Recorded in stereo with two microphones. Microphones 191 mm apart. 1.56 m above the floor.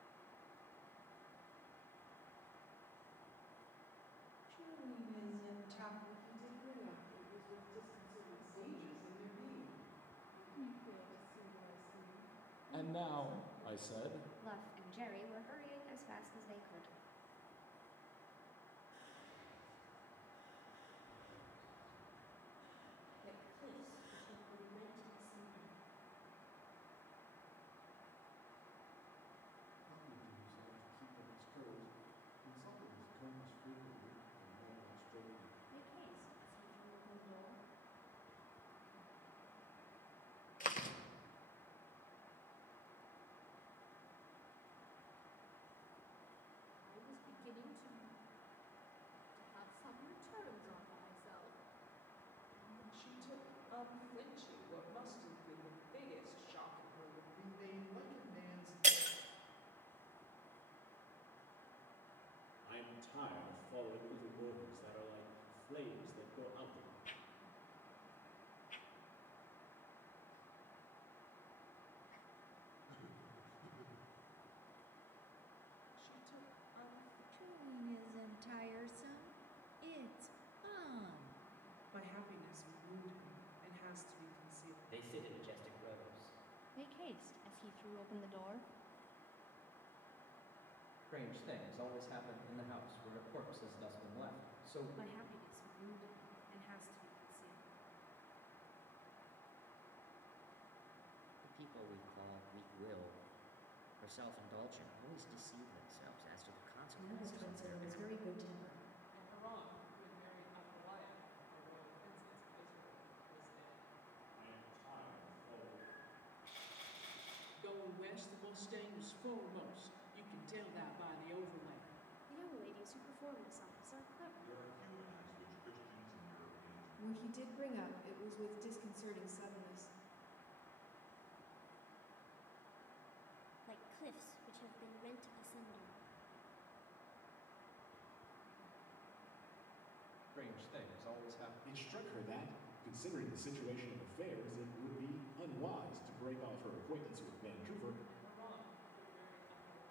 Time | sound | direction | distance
4.5 | a woman speaking | 65° left (ahead or behind) | 5 m
6.0 | a woman speaking | 80° left | 3 m
8.3 | a woman speaking | 85° left | 4.5 m
10.3 | a woman speaking | 80° left | 1.1 m
12.7 | a man speaking | 25° left (ahead or behind) | 0.8 m
14.4 | a woman speaking | 5° left (ahead or behind) | 1.6 m
18.9 | whispering | 80° left | 6.5 m
23.2 | a woman speaking | 70° left (ahead or behind) | 5 m
29.9 | a man speaking | 80° left | 3 m
35.7 | a woman speaking | 65° left (ahead or behind) | 3 m
40.6 | chewing | 45° left (ahead or behind) | 0.8 m
46.8 | a woman speaking | 10° left (ahead or behind) | 1.7 m
52.9 | a woman speaking | 60° left (ahead or behind) | 4.5 m
57.3 | a man speaking | 60° left (ahead or behind) | 3.5 m
58.8 | breaking glass | 40° right (ahead or behind) | 1.1 m
62.6 | a man speaking | 90° left | 3 m
67.0 | a whoosh | 45° left (ahead or behind) | 0.5 m
72.9 | laughter | 70° left (ahead or behind) | 2.0 m
76.0 | a woman speaking | 75° left (ahead or behind) | 1.3 m
77.3 | a woman speaking | 65° right (ahead or behind) | 0.7 m
81.9 | a woman speaking | 55° right (ahead or behind) | 1.3 m
84.8 | a man speaking | 50° left (ahead or behind) | 3.5 m
86.8 | a woman speaking | 5° left (ahead or behind) | 0.7 m
91.1 | a man speaking | 80° left | 3.5 m
95.0 | a woman speaking | 5° left (ahead or behind) | 1.6 m
101.4 | a man speaking | 75° right (ahead or behind) | 0.7 m
107.0 | a woman speaking | 85° left | 5 m
109.1 | a woman speaking | 85° left | 4 m
114.3 | a man speaking | 85° left | 6.5 m
115.8 | a camera shutter | 50° left (ahead or behind) | 6 m
117.6 | a woman speaking | 80° right | 1.3 m
122.3 | a woman speaking | centre (ahead or behind) | 1.2 m
124.4 | a man speaking | 85° left | 3.5 m
127.0 | a woman speaking | 35° left (ahead or behind) | 1.7 m
133.7 | a woman speaking | 40° left (ahead or behind) | 0.7 m
140.3 | a man speaking | 35° left (ahead or behind) | 1.9 m
141.7 | a man speaking | 45° left (ahead or behind) | 3 m
148.1 | a woman speaking | 85° left | 6 m